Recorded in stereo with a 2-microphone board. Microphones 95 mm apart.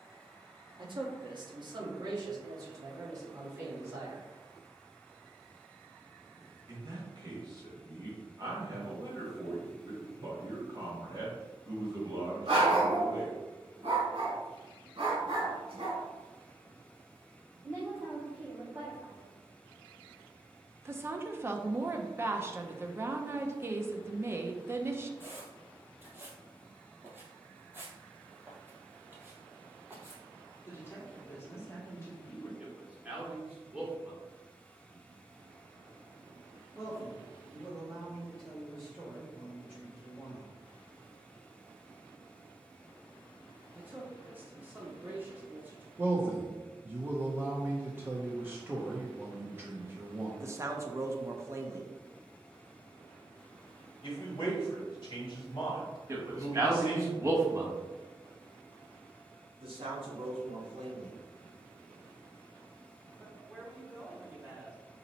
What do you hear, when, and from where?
0.8 s a man speaking: 55° right (ahead or behind), 1.0 m; by 4.3 s 30° right (ahead or behind), 2.5 m
6.7 s a man speaking: 45° right (ahead or behind), 1.5 m
12.5 s a dog barking: 75° right (ahead or behind), 1.4 m
17.6 s a woman speaking: 25° right (ahead or behind), 1.0 m
20.9 s a woman speaking: 25° right (ahead or behind), 0.5 m
25.2 s a squeak: 20° right (ahead or behind), 1.3 m
30.6 s a woman speaking: 25° left (ahead or behind), 1.5 m
32.6 s a man speaking: 10° right (ahead or behind), 1.6 m
36.8 s a man speaking: 20° right (ahead or behind), 1.6 m
43.8 s a man speaking: 20° right (ahead or behind), 0.7 m
46.0 s a man speaking: 25° right (ahead or behind), 0.6 m
50.4 s a man speaking: 30° right (ahead or behind), 0.6 m
54.0 s a man speaking: 50° left (ahead or behind), 1.6 m
56.1 s a man speaking: 35° right (ahead or behind), 1.1 m
59.6 s a man speaking: 70° right (ahead or behind), 1.5 m
63.2 s a man speaking: 10° right (ahead or behind), 1.1 m